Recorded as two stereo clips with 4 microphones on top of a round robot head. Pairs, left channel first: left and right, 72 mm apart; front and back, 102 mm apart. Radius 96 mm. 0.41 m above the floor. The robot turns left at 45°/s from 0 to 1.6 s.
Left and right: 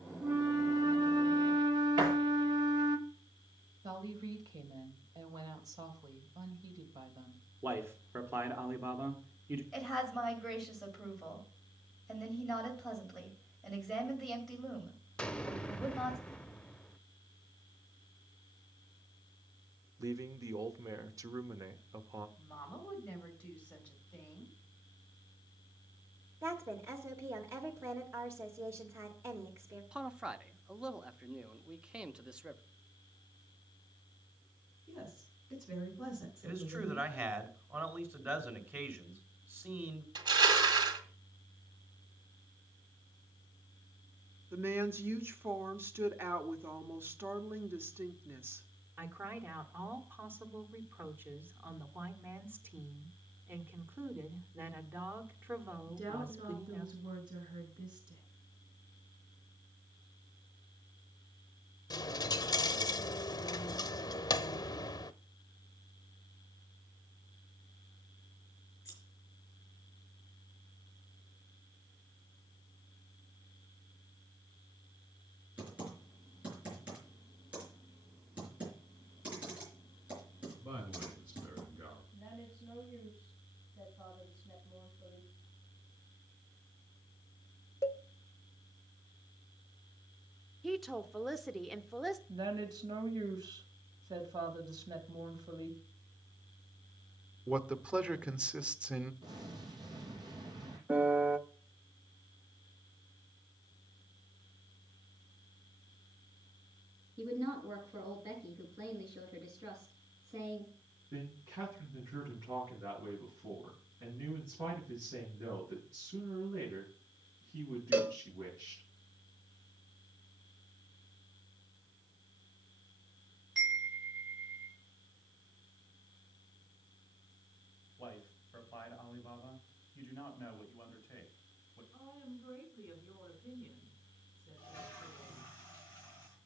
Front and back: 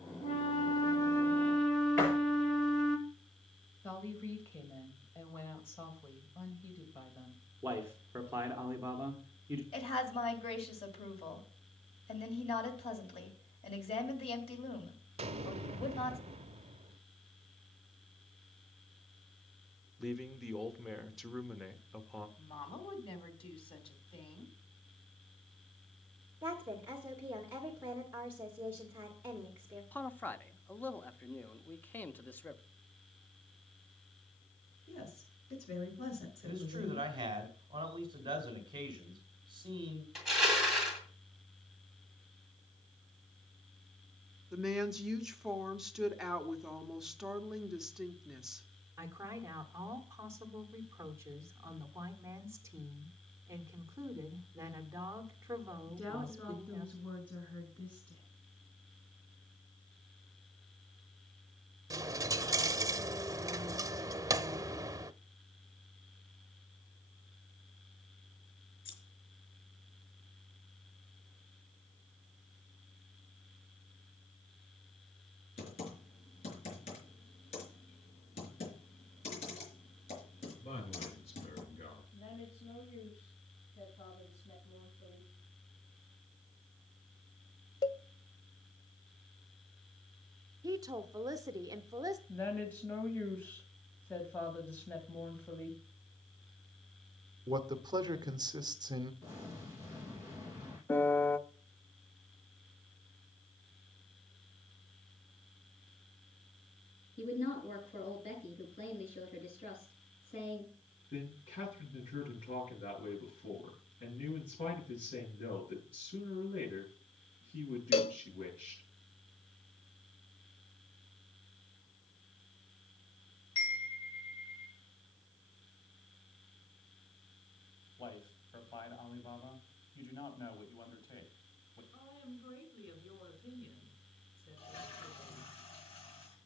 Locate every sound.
0.2 s a flute: 25° right, 1.1 m; by 3.0 s 90° right, 1.1 m
2.0 s a door slam: 70° right, 6 m
3.8 s a woman speaking: 70° right, 2.5 m
7.6 s a man speaking: 125° right, 1.5 m
9.7 s a woman speaking: straight ahead, 3 m
15.2 s an explosion: 170° left, 0.6 m
20.0 s a man speaking: 95° right, 1.1 m
22.4 s a woman speaking: 20° left, 2.5 m
26.4 s a woman speaking: 120° right, 1.8 m
29.9 s a man speaking: 35° right, 0.8 m
34.9 s a woman speaking: 5° right, 6 m
36.4 s a man speaking: 145° right, 2 m
40.1 s crushing: 95° right, 2 m
44.5 s a woman speaking: 100° right, 1.4 m
49.0 s a woman speaking: 130° right, 1.6 m
55.9 s a woman speaking: 75° right, 5 m
61.9 s a dropped coin: 120° left, 0.5 m
68.8 s scissors: 30° left, 4.5 m
75.6 s typing on a keyboard: 15° right, 4.5 m
80.6 s a man speaking: 20° right, 8 m
82.1 s a woman speaking: 15° right, 3.5 m
87.8 s a cowbell: 45° left, 0.8 m
90.6 s a woman speaking: straight behind, 0.8 m
92.3 s a woman speaking: 75° right, 2.5 m
97.5 s a man speaking: 160° right, 1.0 m
99.2 s an explosion: 70° right, 3 m
100.9 s a piano: 50° right, 0.8 m
107.2 s a woman speaking: 35° right, 7 m
111.1 s a man speaking: 30° right, 6.5 m
117.9 s a cowbell: 20° right, 0.5 m
123.5 s a chime: 5° right, 4.5 m
128.0 s a man speaking: 35° left, 3 m
131.9 s a woman speaking: 25° left, 4.5 m
134.6 s a toilet flushing: 25° left, 4 m